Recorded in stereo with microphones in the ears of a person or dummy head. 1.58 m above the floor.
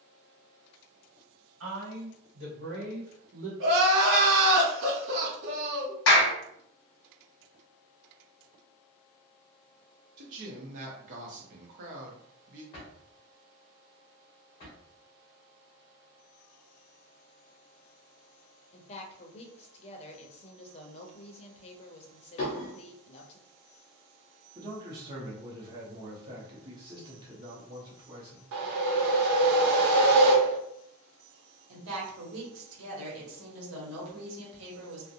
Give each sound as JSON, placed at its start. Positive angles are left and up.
{"t": 1.6, "sound": "a woman speaking", "side_deg": -80, "distance_m": 1.3}
{"t": 3.6, "sound": "crying", "side_deg": -60, "distance_m": 0.9}
{"t": 6.1, "sound": "a clap", "side_deg": 75, "distance_m": 1.0}
{"t": 10.2, "sound": "a man speaking", "side_deg": -40, "distance_m": 0.6}
{"t": 12.7, "sound": "a drawer", "side_deg": 25, "distance_m": 1.0}
{"t": 18.7, "sound": "a woman speaking", "side_deg": 40, "distance_m": 0.6}
{"t": 22.4, "sound": "dishes clattering", "side_deg": 35, "distance_m": 0.6}
{"t": 24.6, "sound": "a man speaking", "side_deg": -20, "distance_m": 0.7}
{"t": 28.5, "sound": "a whoosh", "side_deg": -60, "distance_m": 0.7}
{"t": 31.7, "sound": "a woman speaking", "side_deg": -75, "distance_m": 1.3}